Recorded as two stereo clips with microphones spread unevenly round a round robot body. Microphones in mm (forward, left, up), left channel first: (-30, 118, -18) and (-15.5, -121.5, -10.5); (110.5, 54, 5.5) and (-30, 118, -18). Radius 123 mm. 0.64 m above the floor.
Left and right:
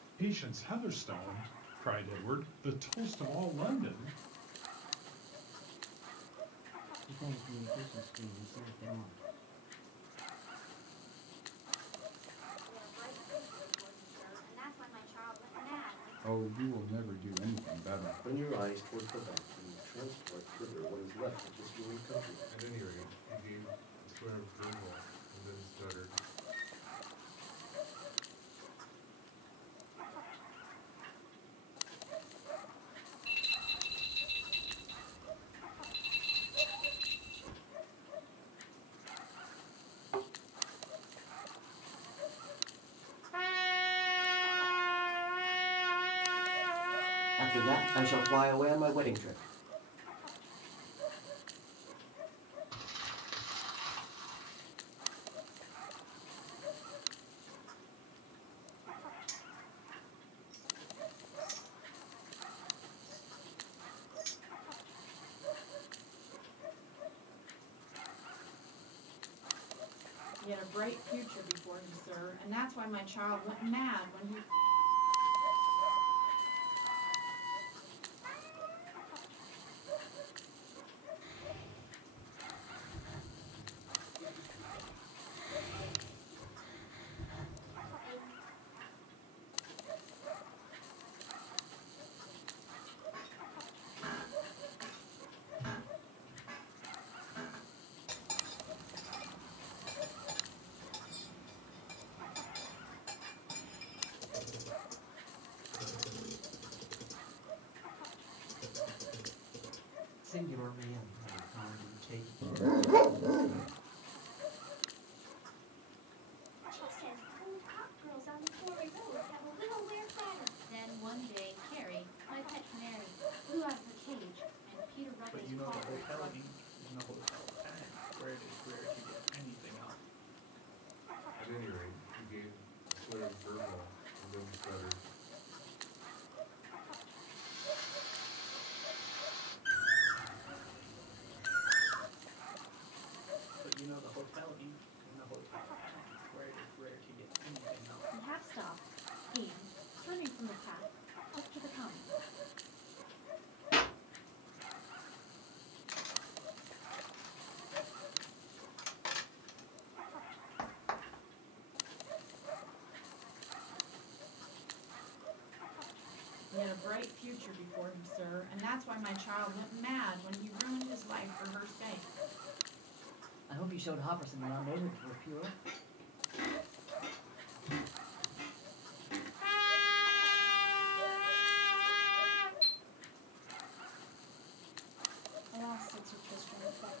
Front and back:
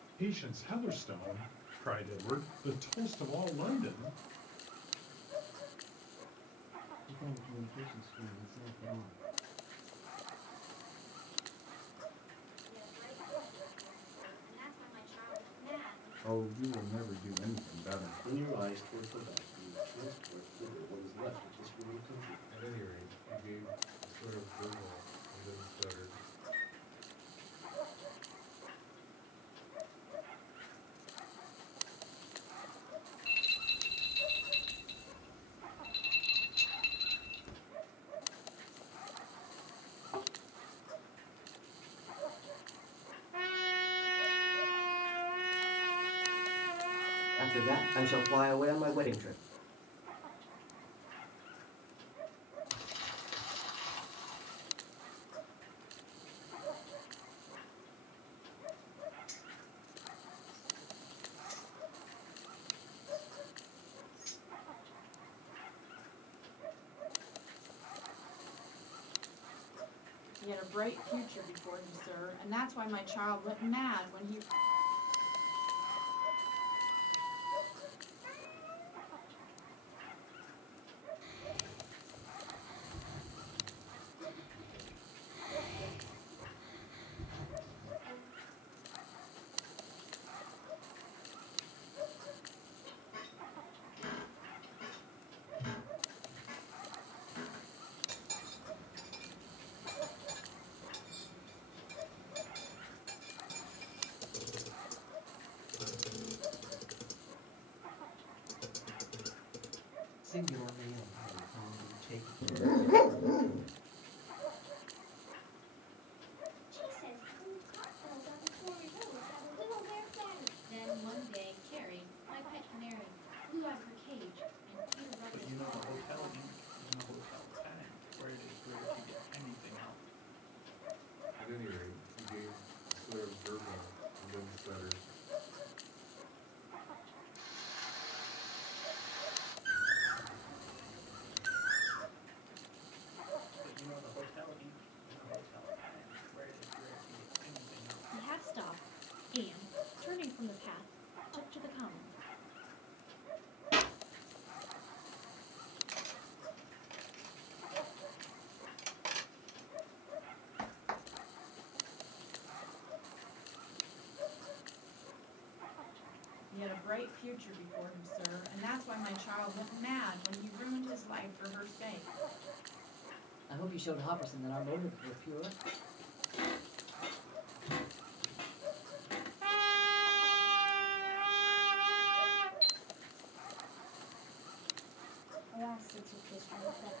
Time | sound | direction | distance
0.2 | a man speaking | 165° right | 1.2 m
7.1 | a man speaking | 165° right | 0.5 m
12.7 | a woman speaking | 175° left | 1.6 m
16.2 | a man speaking | 130° right | 0.6 m
18.2 | a man speaking | 170° left | 1.1 m
22.5 | a man speaking | 85° right | 1.9 m
26.5 | a flute | 100° left | 0.9 m
33.2 | a rattle | 10° right | 0.9 m
40.1 | a thud | 130° right | 1.1 m
43.3 | a trumpet | 175° left | 0.7 m
47.4 | a man speaking | 145° right | 1.0 m
52.7 | crumpling | 25° right | 1.0 m
59.3 | keys jangling | 120° right | 0.9 m
70.4 | a woman speaking | 35° left | 0.9 m
74.5 | a flute | 20° left | 1.2 m
78.2 | a cat meowing | straight ahead | 1.2 m
81.2 | whispering | 100° left | 1.9 m
88.0 | a violin | 160° left | 1.7 m
92.9 | a squeak | straight ahead | 1.4 m
98.1 | cutlery clinking | straight behind | 1.6 m
104.2 | a camera shutter | 35° left | 0.8 m
110.2 | a woman speaking | 10° right | 1.8 m
112.4 | a dog barking | 10° right | 0.5 m
116.7 | a woman speaking | 80° right | 1.8 m
120.7 | a woman speaking | straight behind | 1.9 m
125.3 | a man speaking | straight ahead | 1.3 m
131.4 | a man speaking | 115° left | 1.4 m
137.3 | sawing | 100° left | 1.8 m
139.7 | a bird | 175° left | 1.1 m
143.6 | a man speaking | 130° right | 1.1 m
148.1 | a woman speaking | 20° left | 0.8 m
153.7 | a clap | 135° left | 0.8 m
155.9 | cutlery clinking | 130° left | 0.6 m
160.6 | a crack | 160° left | 1.1 m
166.5 | a woman speaking | 40° right | 0.8 m
173.5 | a man speaking | 10° right | 0.8 m
175.4 | a squeak | 30° left | 0.7 m
179.4 | a trumpet | 115° left | 0.9 m
182.6 | a chime | 10° right | 1.5 m
185.5 | a woman speaking | 140° right | 0.8 m